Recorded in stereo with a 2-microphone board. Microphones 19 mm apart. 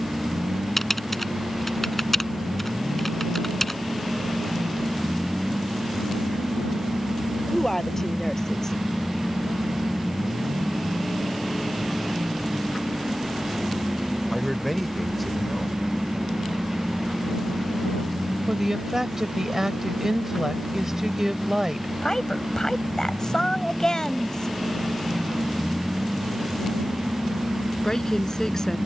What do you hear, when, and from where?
0.8 s typing on a keyboard: 20° left (ahead or behind)
7.5 s a woman speaking: 30° left (ahead or behind)
14.3 s a man speaking: 5° left (ahead or behind)
18.5 s a woman speaking: 25° right (ahead or behind)
22.0 s a woman speaking: 35° left (ahead or behind)
27.8 s a woman speaking: 40° left (ahead or behind)